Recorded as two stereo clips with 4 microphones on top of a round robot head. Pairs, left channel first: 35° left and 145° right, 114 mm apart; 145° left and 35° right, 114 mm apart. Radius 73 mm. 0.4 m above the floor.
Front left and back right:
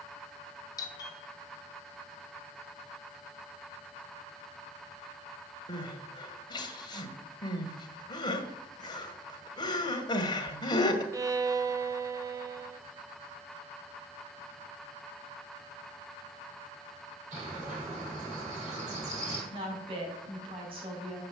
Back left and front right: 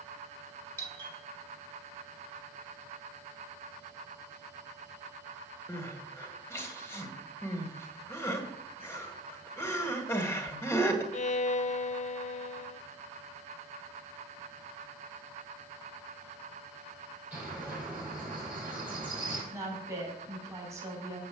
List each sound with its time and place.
0.8 s a doorbell: 80° left, 1.7 m
5.7 s crying: 80° left, 1.6 m
11.1 s a violin: 155° left, 0.6 m
17.3 s a bird: 115° right, 7 m
19.5 s a woman speaking: 100° right, 4 m